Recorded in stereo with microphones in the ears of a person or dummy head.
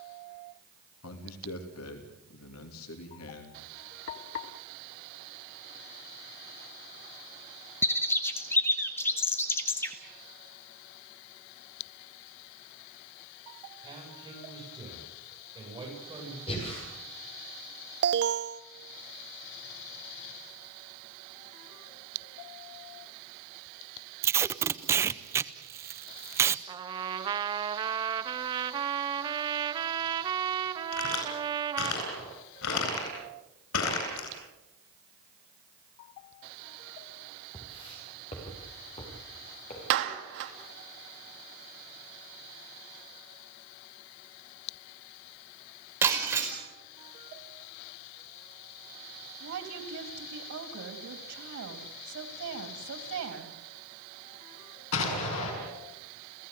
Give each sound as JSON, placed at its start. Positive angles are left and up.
{"t": 1.0, "sound": "a man speaking", "side_deg": 80, "distance_m": 3.0}
{"t": 4.1, "sound": "frying", "side_deg": 55, "distance_m": 2.5}
{"t": 7.8, "sound": "a bird", "side_deg": 10, "distance_m": 1.3}
{"t": 13.8, "sound": "a man speaking", "side_deg": -20, "distance_m": 8.5}
{"t": 16.5, "sound": "breathing", "side_deg": 30, "distance_m": 7.5}
{"t": 18.0, "sound": "an alarm", "side_deg": -45, "distance_m": 0.5}
{"t": 24.2, "sound": "tape being pulled", "side_deg": -15, "distance_m": 0.7}
{"t": 26.7, "sound": "a trumpet", "side_deg": -25, "distance_m": 1.2}
{"t": 30.9, "sound": "a crack", "side_deg": 75, "distance_m": 8.5}
{"t": 37.5, "sound": "footsteps", "side_deg": 25, "distance_m": 6.5}
{"t": 39.9, "sound": "a clap", "side_deg": -65, "distance_m": 2.5}
{"t": 46.0, "sound": "breaking glass", "side_deg": -15, "distance_m": 5.0}
{"t": 49.4, "sound": "a woman speaking", "side_deg": -75, "distance_m": 3.5}
{"t": 54.9, "sound": "an explosion", "side_deg": 75, "distance_m": 6.5}